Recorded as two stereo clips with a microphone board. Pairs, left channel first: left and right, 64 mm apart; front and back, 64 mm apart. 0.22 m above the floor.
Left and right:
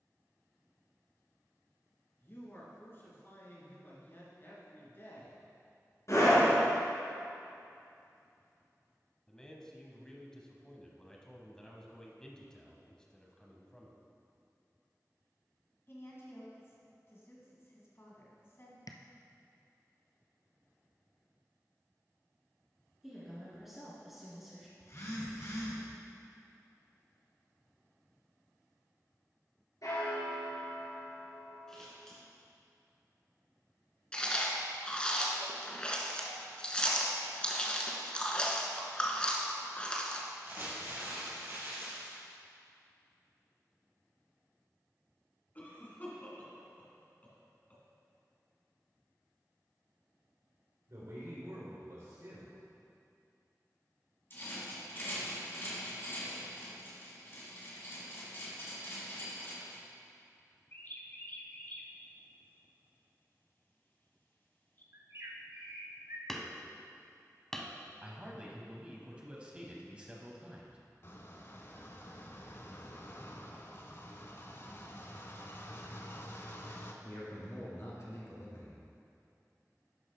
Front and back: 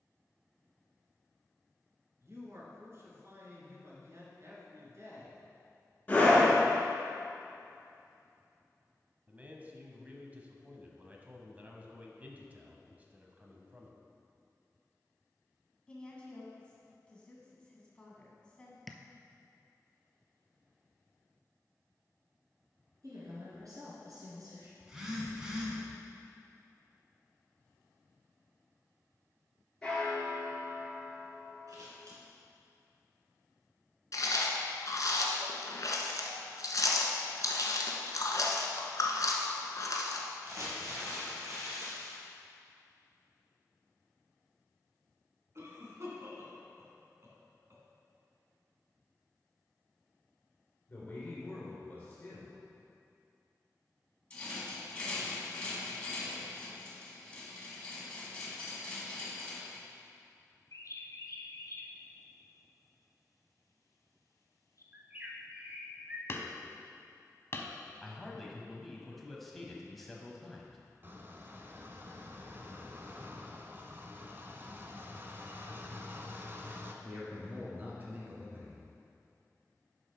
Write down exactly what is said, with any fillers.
You are crucifying him again every day. The man seemed really disappointed when I told him that I was going into town instead of coming from it. King Antiochus to Zeuxis his father said, You could have done it myself as soon as so. The weighty world was still. I hardly can believe what you have stated to me several times. We are compelled not to make a living.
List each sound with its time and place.
2.2 s a man speaking: 140° left, 2.5 m
6.1 s a scream: 65° left, 3 m
9.3 s a man speaking: 155° left, 1.0 m
15.9 s a woman speaking: 65° left, 1.9 m
18.9 s tapping: 90° left, 0.7 m
23.0 s a woman speaking: 175° right, 2.5 m
24.8 s a phone buzzing: 105° left, 1.8 m
29.8 s a bell: 80° left, 3 m
31.7 s scissors: 170° left, 2.5 m
34.1 s chewing: 15° left, 1.0 m
40.5 s crumpling: 140° right, 3 m
45.5 s a cough: 150° left, 2.5 m
50.9 s a man speaking: 55° right, 3 m
54.3 s a rattle: 65° left, 2 m
60.7 s a bird: 35° left, 1.2 m
64.9 s a bird: 120° right, 1.2 m
66.3 s hammering: 10° left, 0.7 m
68.0 s a man speaking: 85° right, 1.1 m
71.0 s a squeak: 130° left, 0.7 m
77.0 s a man speaking: 120° left, 2 m